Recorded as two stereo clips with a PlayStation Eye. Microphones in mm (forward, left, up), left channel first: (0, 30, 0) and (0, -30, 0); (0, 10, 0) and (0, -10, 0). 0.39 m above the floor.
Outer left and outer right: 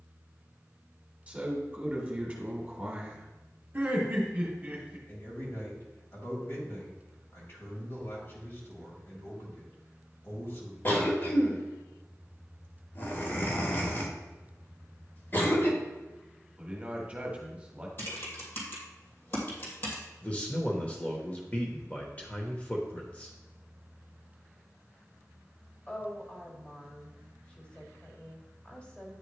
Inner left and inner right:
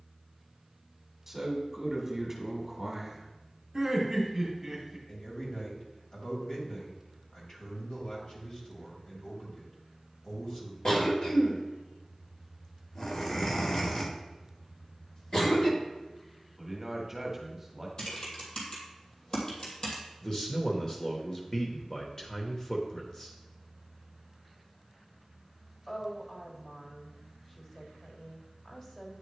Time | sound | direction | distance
1.3 | a man speaking | 20° right (ahead or behind) | 1.4 m
3.7 | laughter | 25° right (ahead or behind) | 1.6 m
5.1 | a man speaking | 40° left (ahead or behind) | 2.5 m
10.8 | a cough | 35° left (ahead or behind) | 1.2 m
16.6 | a man speaking | 20° right (ahead or behind) | 1.3 m
18.0 | typing on a keyboard | 40° left (ahead or behind) | 2.5 m
20.2 | a man speaking | 25° left (ahead or behind) | 0.9 m
25.9 | a woman speaking | 20° left (ahead or behind) | 1.3 m